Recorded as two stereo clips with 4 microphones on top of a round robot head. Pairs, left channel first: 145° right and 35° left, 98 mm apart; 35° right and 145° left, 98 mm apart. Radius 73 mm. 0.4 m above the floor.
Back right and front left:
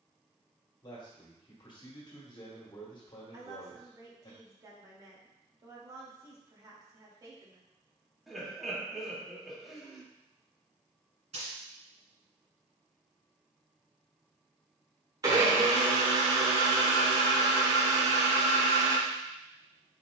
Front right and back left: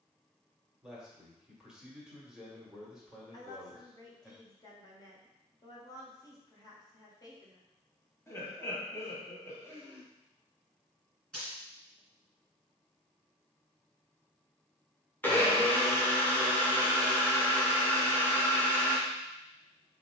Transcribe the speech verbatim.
Lastly, he proceeded to examine where this planet I love was, some great and deeds done by men, though I've long ceased perhaps to have faith in them.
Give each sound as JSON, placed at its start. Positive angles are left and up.
{"t": 0.8, "sound": "a man speaking", "azimuth_deg": -130, "distance_m": 1.1}
{"t": 3.3, "sound": "a woman speaking", "azimuth_deg": -5, "distance_m": 1.3}
{"t": 8.3, "sound": "laughter", "azimuth_deg": -50, "distance_m": 1.2}
{"t": 11.3, "sound": "a dropped coin", "azimuth_deg": 50, "distance_m": 1.6}
{"t": 15.2, "sound": "a blender", "azimuth_deg": 20, "distance_m": 1.4}